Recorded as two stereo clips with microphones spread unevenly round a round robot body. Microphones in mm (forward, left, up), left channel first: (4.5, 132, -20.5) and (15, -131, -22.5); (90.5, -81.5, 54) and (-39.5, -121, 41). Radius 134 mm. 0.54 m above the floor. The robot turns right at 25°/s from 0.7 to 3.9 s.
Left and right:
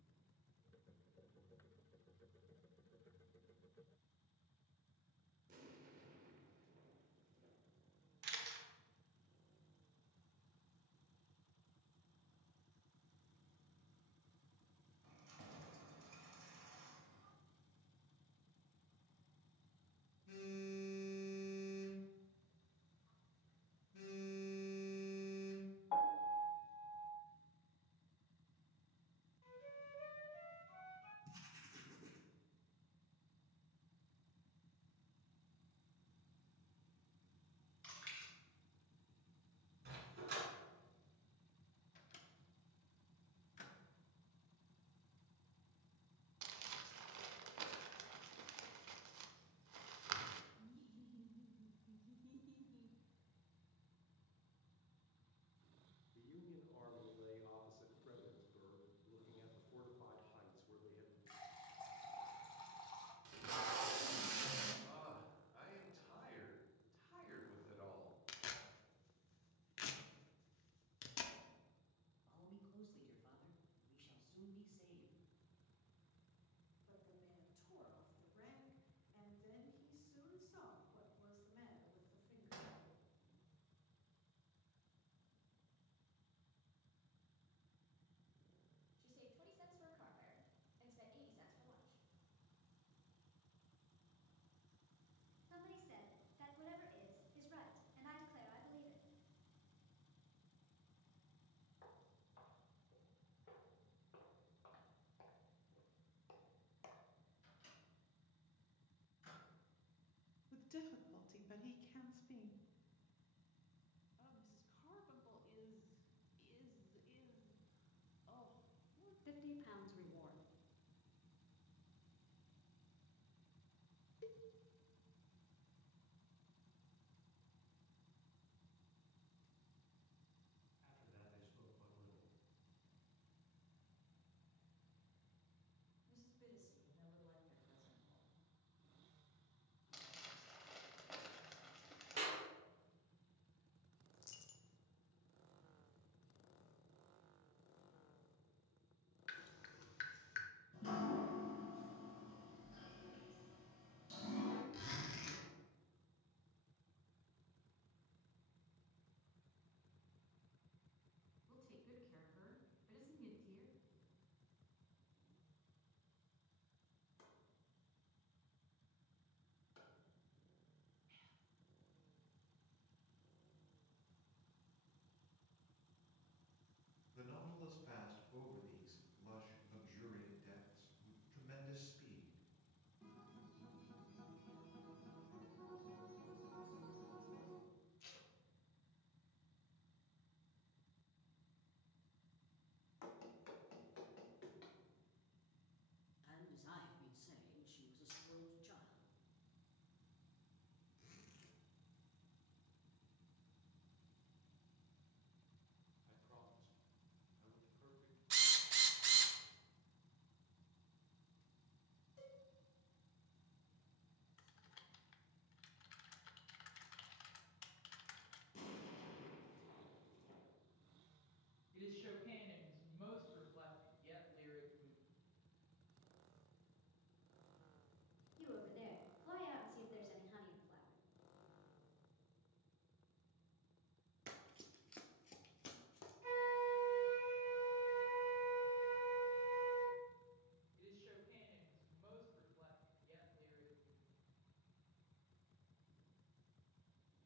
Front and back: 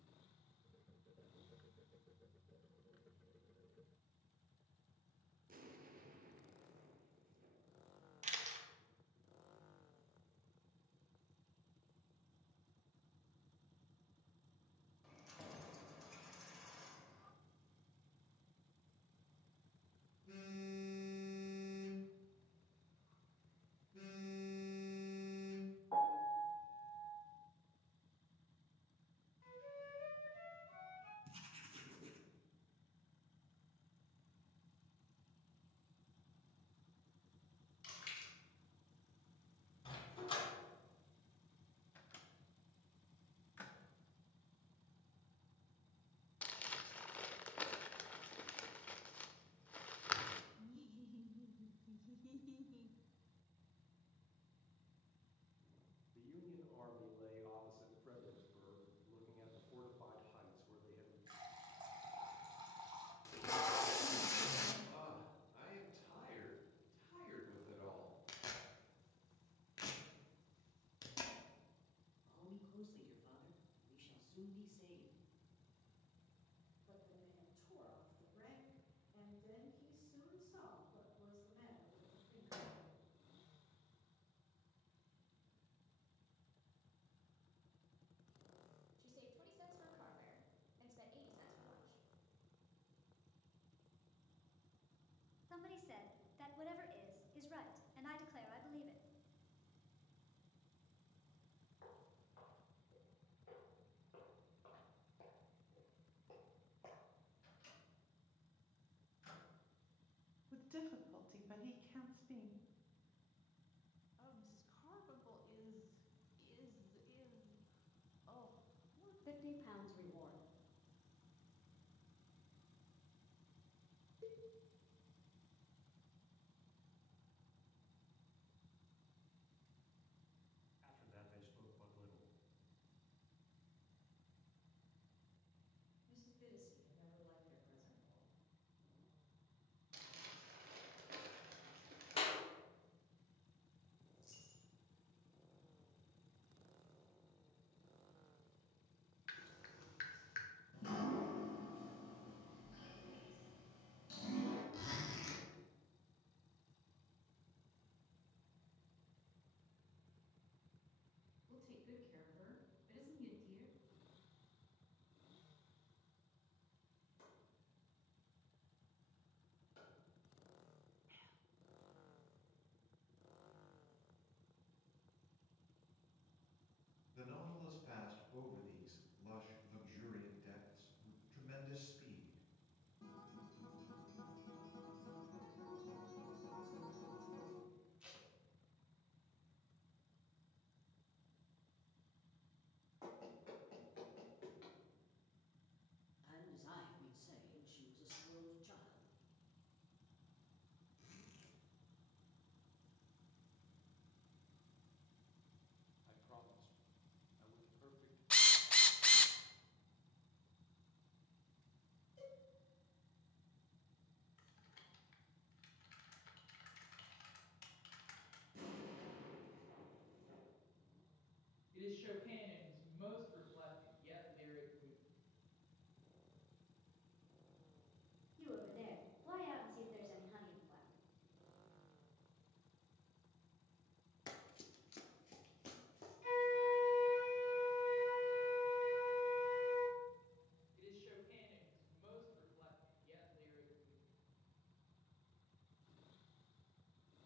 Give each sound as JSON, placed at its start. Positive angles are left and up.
{"t": 5.5, "sound": "an explosion", "azimuth_deg": -150, "distance_m": 0.6}
{"t": 8.2, "sound": "a camera shutter", "azimuth_deg": -140, "distance_m": 0.8}
{"t": 15.0, "sound": "keys jangling", "azimuth_deg": -75, "distance_m": 1.3}
{"t": 20.2, "sound": "a phone buzzing", "azimuth_deg": 80, "distance_m": 1.8}
{"t": 25.9, "sound": "a piano", "azimuth_deg": 95, "distance_m": 1.0}
{"t": 29.4, "sound": "a flute", "azimuth_deg": 25, "distance_m": 1.0}
{"t": 31.2, "sound": "writing", "azimuth_deg": -160, "distance_m": 0.9}
{"t": 37.8, "sound": "chewing", "azimuth_deg": 5, "distance_m": 3.0}
{"t": 39.9, "sound": "a dog barking", "azimuth_deg": -35, "distance_m": 1.7}
{"t": 42.0, "sound": "a microwave", "azimuth_deg": 90, "distance_m": 0.6}
{"t": 46.4, "sound": "crumpling", "azimuth_deg": -65, "distance_m": 0.6}
{"t": 50.6, "sound": "laughter", "azimuth_deg": -110, "distance_m": 0.6}
{"t": 56.1, "sound": "a man speaking", "azimuth_deg": 100, "distance_m": 1.1}
{"t": 61.3, "sound": "a running tap", "azimuth_deg": 160, "distance_m": 0.6}
{"t": 63.2, "sound": "tape being pulled", "azimuth_deg": -55, "distance_m": 1.0}
{"t": 64.8, "sound": "a man speaking", "azimuth_deg": 0, "distance_m": 2.5}
{"t": 68.3, "sound": "tearing paper", "azimuth_deg": 75, "distance_m": 0.5}
{"t": 72.3, "sound": "a man speaking", "azimuth_deg": 5, "distance_m": 2.0}
{"t": 76.9, "sound": "a woman speaking", "azimuth_deg": 80, "distance_m": 1.7}
{"t": 82.5, "sound": "a door slam", "azimuth_deg": -100, "distance_m": 1.5}
{"t": 89.0, "sound": "a woman speaking", "azimuth_deg": -150, "distance_m": 1.3}
{"t": 95.5, "sound": "a woman speaking", "azimuth_deg": -80, "distance_m": 1.3}
{"t": 101.8, "sound": "footsteps", "azimuth_deg": 35, "distance_m": 3.0}
{"t": 107.4, "sound": "a microwave", "azimuth_deg": 25, "distance_m": 2.5}
{"t": 110.5, "sound": "a woman speaking", "azimuth_deg": 130, "distance_m": 0.7}
{"t": 114.2, "sound": "a woman speaking", "azimuth_deg": 65, "distance_m": 0.7}
{"t": 119.2, "sound": "a woman speaking", "azimuth_deg": 80, "distance_m": 0.8}
{"t": 124.2, "sound": "a cowbell", "azimuth_deg": 140, "distance_m": 0.5}
{"t": 130.8, "sound": "a man speaking", "azimuth_deg": -75, "distance_m": 2.5}
{"t": 136.1, "sound": "a woman speaking", "azimuth_deg": 15, "distance_m": 3.0}
{"t": 139.9, "sound": "crumpling", "azimuth_deg": -175, "distance_m": 0.7}
{"t": 142.2, "sound": "a clap", "azimuth_deg": -25, "distance_m": 1.1}
{"t": 144.1, "sound": "a dropped coin", "azimuth_deg": 110, "distance_m": 0.6}
{"t": 149.3, "sound": "dripping", "azimuth_deg": 40, "distance_m": 0.6}
{"t": 150.7, "sound": "dripping", "azimuth_deg": 30, "distance_m": 2.5}
{"t": 154.7, "sound": "a zipper", "azimuth_deg": 70, "distance_m": 1.0}
{"t": 161.5, "sound": "a woman speaking", "azimuth_deg": 180, "distance_m": 2.5}
{"t": 167.2, "sound": "chopping", "azimuth_deg": 55, "distance_m": 2.5}
{"t": 171.1, "sound": "whispering", "azimuth_deg": -110, "distance_m": 0.7}
{"t": 177.1, "sound": "a man speaking", "azimuth_deg": 35, "distance_m": 3.0}
{"t": 183.0, "sound": "a guitar", "azimuth_deg": -10, "distance_m": 1.0}
{"t": 188.0, "sound": "tape being pulled", "azimuth_deg": 125, "distance_m": 0.6}
{"t": 193.0, "sound": "running footsteps", "azimuth_deg": 120, "distance_m": 1.3}
{"t": 196.2, "sound": "a man speaking", "azimuth_deg": 70, "distance_m": 0.8}
{"t": 198.1, "sound": "a dropped coin", "azimuth_deg": 60, "distance_m": 2.5}
{"t": 201.0, "sound": "a zipper", "azimuth_deg": 40, "distance_m": 0.6}
{"t": 206.1, "sound": "a man speaking", "azimuth_deg": -30, "distance_m": 1.4}
{"t": 208.3, "sound": "a drill", "azimuth_deg": -70, "distance_m": 0.6}
{"t": 212.2, "sound": "a cowbell", "azimuth_deg": 60, "distance_m": 3.0}
{"t": 214.4, "sound": "typing on a keyboard", "azimuth_deg": 50, "distance_m": 0.5}
{"t": 218.5, "sound": "an explosion", "azimuth_deg": 155, "distance_m": 0.8}
{"t": 221.7, "sound": "a woman speaking", "azimuth_deg": 35, "distance_m": 2.5}
{"t": 228.4, "sound": "a woman speaking", "azimuth_deg": 125, "distance_m": 1.6}
{"t": 234.3, "sound": "running footsteps", "azimuth_deg": -35, "distance_m": 0.9}
{"t": 236.2, "sound": "a flute", "azimuth_deg": -10, "distance_m": 2.0}
{"t": 240.8, "sound": "a woman speaking", "azimuth_deg": -10, "distance_m": 2.0}